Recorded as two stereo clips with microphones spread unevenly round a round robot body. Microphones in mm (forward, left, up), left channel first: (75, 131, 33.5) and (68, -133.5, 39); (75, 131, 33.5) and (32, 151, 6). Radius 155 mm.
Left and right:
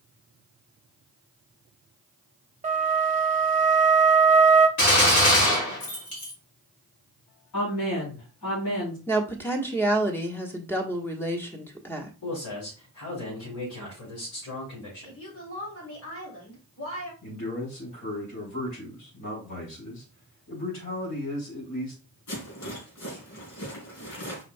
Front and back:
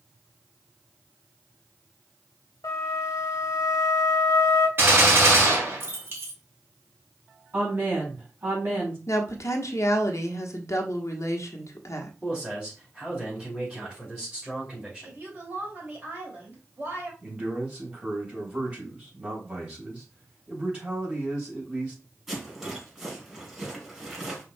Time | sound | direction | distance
2.6 | a flute | 45° right | 0.9 m
4.8 | a gunshot | 130° left | 2.5 m
7.5 | a woman speaking | 120° left | 3.5 m
9.1 | a woman speaking | 10° left | 1.3 m
12.2 | a man speaking | 90° left | 3.5 m
15.0 | a woman speaking | 125° left | 2.5 m
17.2 | a man speaking | 100° left | 3.5 m
22.3 | a rattle | 75° left | 4 m